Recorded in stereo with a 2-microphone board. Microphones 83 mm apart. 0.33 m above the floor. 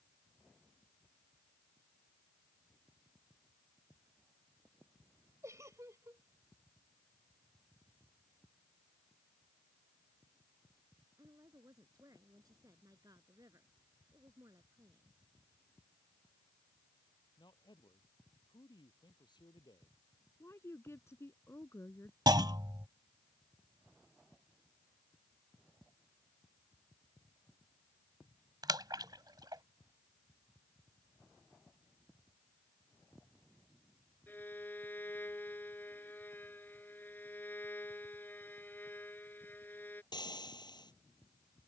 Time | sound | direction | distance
5.4 | a giggle | 40° right (ahead or behind) | ?
11.2 | a woman speaking | 50° right (ahead or behind) | ?
17.4 | a man speaking | 65° left (ahead or behind) | ?
20.4 | a woman speaking | 35° left (ahead or behind) | ?
22.3 | a clunk | 65° right (ahead or behind) | ?
28.6 | a splash | 60° right (ahead or behind) | ?
34.3 | a violin | 25° left (ahead or behind) | ?
40.1 | frying | 60° left (ahead or behind) | ?